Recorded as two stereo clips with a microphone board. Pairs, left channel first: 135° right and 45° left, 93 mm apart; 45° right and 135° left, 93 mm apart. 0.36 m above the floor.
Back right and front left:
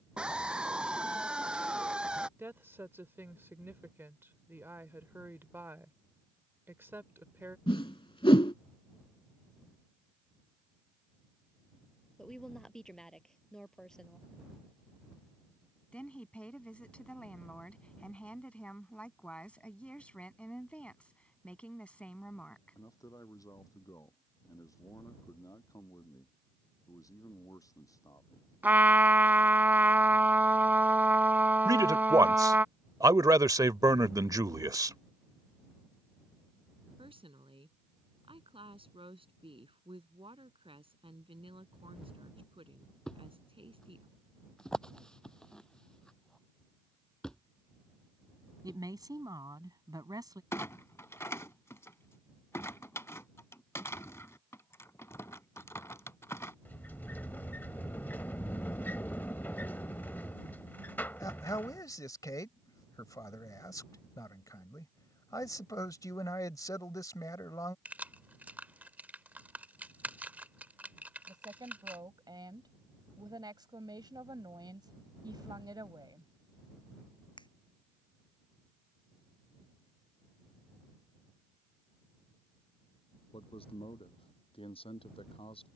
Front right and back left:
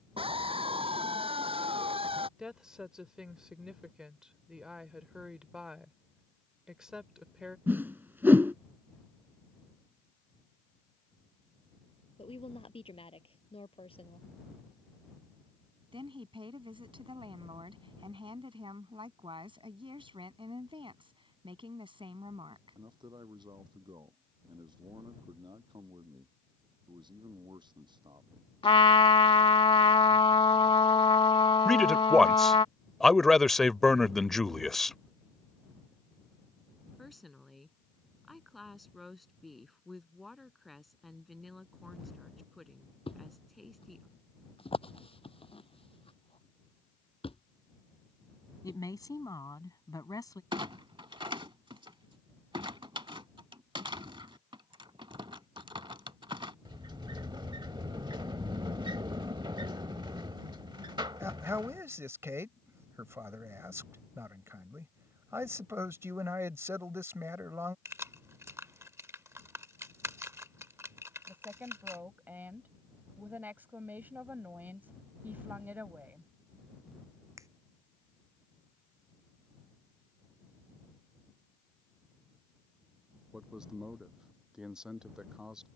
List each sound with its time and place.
0.2 s a scream: 125° left
2.4 s a woman speaking: 65° left
7.7 s a whoosh: 155° right
12.2 s a woman speaking: 50° right
15.9 s a woman speaking: 150° left
22.8 s a man speaking: 170° left
28.6 s a trumpet: 25° right
31.6 s a man speaking: 40° left
37.0 s a woman speaking: 45° left
43.1 s a thud: 55° right
48.6 s a woman speaking: straight ahead
50.5 s a clunk: 165° left
56.6 s a sliding door: 155° left
61.2 s a man speaking: 170° right
67.8 s keys jangling: 105° left
71.3 s a woman speaking: 70° left
77.4 s a finger snap: 170° right
83.3 s a man speaking: 140° right